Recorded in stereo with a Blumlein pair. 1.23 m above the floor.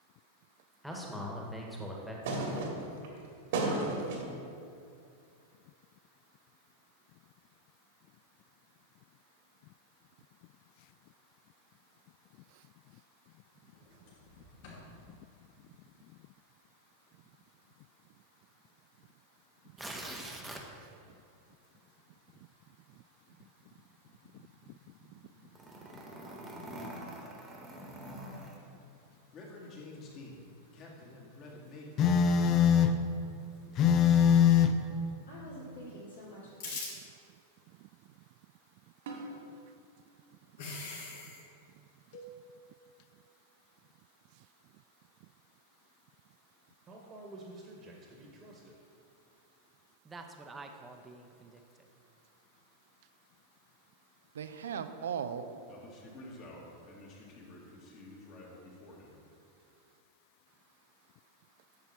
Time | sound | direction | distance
0.8 | a man speaking | straight ahead | 1.6 m
2.2 | a thud | 55° right | 1.6 m
13.7 | a sliding door | 55° left | 2.5 m
19.8 | tearing paper | 5° right | 0.9 m
25.6 | a zipper | 10° right | 1.4 m
29.3 | a man speaking | 35° left | 1.9 m
32.0 | a phone buzzing | 35° left | 0.5 m
35.3 | a woman speaking | 70° left | 3.5 m
36.6 | crumpling | 60° left | 3 m
39.1 | a snare drum | 60° right | 1.7 m
40.6 | breathing | 55° left | 1.8 m
42.1 | a cowbell | 50° left | 1.1 m
46.9 | a man speaking | 25° right | 1.4 m
50.0 | a man speaking | 15° right | 0.8 m
54.4 | a man speaking | 65° right | 0.5 m
55.7 | a man speaking | 35° left | 2 m